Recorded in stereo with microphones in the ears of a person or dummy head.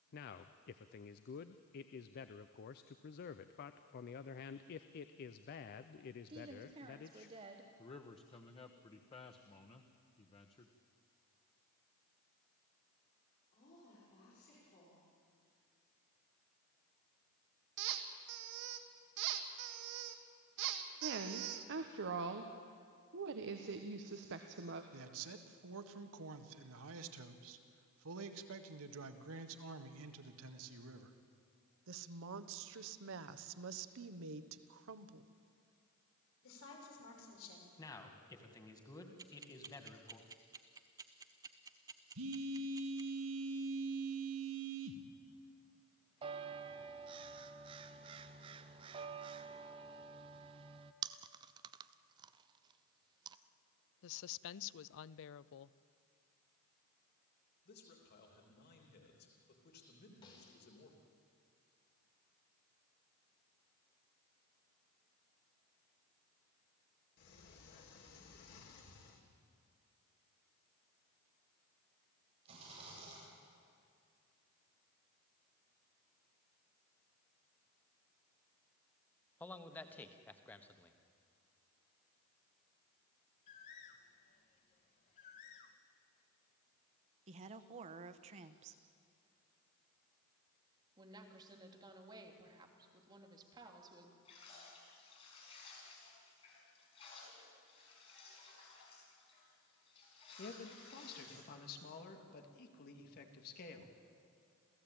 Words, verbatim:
Now, if a thing is good, it is better, of course, to preserve it. But, on the other hand, if it is bad, it is Even better if the that it... were dead. The river's coming up pretty fast, Mona, he ventured. Oh, that basketball. And, after all, what is it you suspect him of? He had set forth from Corinth in the highest hopes, fully expecting to drive Grant's army into the Tennessee River. This monstrous mass must be made to crumble. Besides his marksmanship. Now, if a thing is good, it is better, of course. The suspense was unbearable. This reptile had nine heads, of which the midmost was immortal. How long would that take? Asked Graham suddenly. He had a horror of tramps. When Nackerson had gone away, perhaps, with one of his pals who had... He had been fostered upon a smaller but equally effective scale.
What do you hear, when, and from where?
0.1 s a man speaking: 45° left (ahead or behind), 0.6 m
6.3 s a woman speaking: 30° right (ahead or behind), 1.5 m
7.8 s a man speaking: 30° left (ahead or behind), 1.2 m
13.5 s a woman speaking: 50° left (ahead or behind), 6.5 m
17.8 s a squeak: 55° right (ahead or behind), 1.5 m
21.0 s a woman speaking: 60° right (ahead or behind), 1.2 m
24.9 s a man speaking: 70° right (ahead or behind), 1.8 m
31.9 s a woman speaking: 70° right (ahead or behind), 1.2 m
36.4 s a woman speaking: 75° left (ahead or behind), 6 m
37.8 s a man speaking: 20° left (ahead or behind), 2 m
39.2 s ticking: 20° right (ahead or behind), 0.8 m
42.1 s a phone buzzing: 70° right (ahead or behind), 1.8 m
46.2 s a bell: 25° right (ahead or behind), 0.9 m
51.0 s chewing: 25° right (ahead or behind), 0.5 m
54.0 s a woman speaking: 70° left (ahead or behind), 0.6 m
57.6 s a man speaking: 50° left (ahead or behind), 3 m
60.2 s a snare drum: 25° left (ahead or behind), 4.5 m
67.2 s a sliding door: 55° left (ahead or behind), 2.5 m
72.5 s a rattle: 30° right (ahead or behind), 9.5 m
79.4 s a man speaking: 10° left (ahead or behind), 1.3 m
83.5 s a bird: 30° left (ahead or behind), 0.9 m
87.3 s a woman speaking: 35° right (ahead or behind), 1.1 m
91.0 s a woman speaking: 20° right (ahead or behind), 3 m
94.2 s a splash: 30° left (ahead or behind), 5.5 m
100.4 s a man speaking: 50° left (ahead or behind), 2.5 m